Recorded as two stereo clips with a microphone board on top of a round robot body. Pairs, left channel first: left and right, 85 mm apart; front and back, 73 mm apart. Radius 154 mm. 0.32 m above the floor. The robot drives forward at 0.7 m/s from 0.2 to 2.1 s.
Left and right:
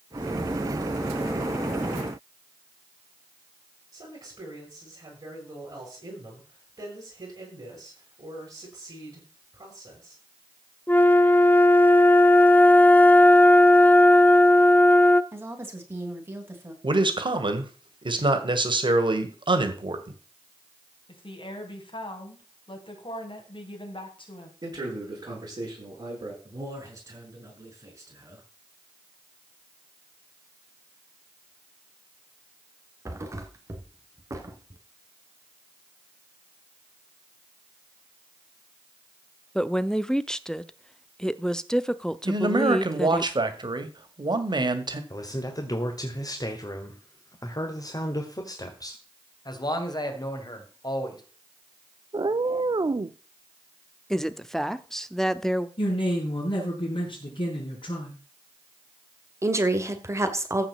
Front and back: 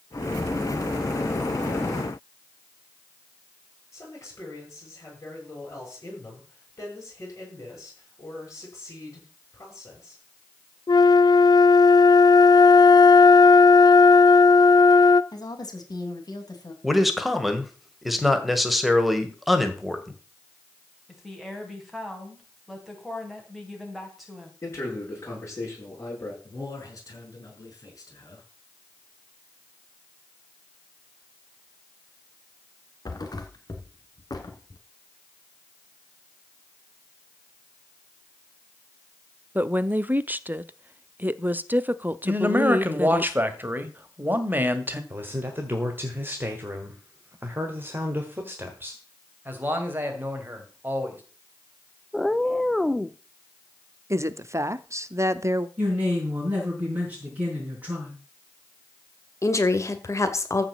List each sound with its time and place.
3.9 s a man speaking: 50° right, 9 m
10.9 s a flute: 20° left, 0.6 m
15.3 s a woman speaking: 30° right, 3.5 m
16.8 s a man speaking: 90° right, 2 m
21.1 s a woman speaking: 90° left, 3.5 m
24.6 s a man speaking: 50° right, 8.5 m
26.4 s a man speaking: 40° right, 7 m
33.0 s a thud: 35° right, 1.7 m
39.5 s a woman speaking: 160° left, 0.8 m
42.2 s a man speaking: 115° right, 2.0 m
45.1 s a man speaking: 125° left, 2 m
49.5 s a man speaking: 120° left, 3 m
52.1 s a cat meowing: 85° right, 0.8 m
54.1 s a woman speaking: 170° left, 1.0 m
55.8 s a man speaking: 110° left, 5 m
59.4 s a woman speaking: 40° right, 2 m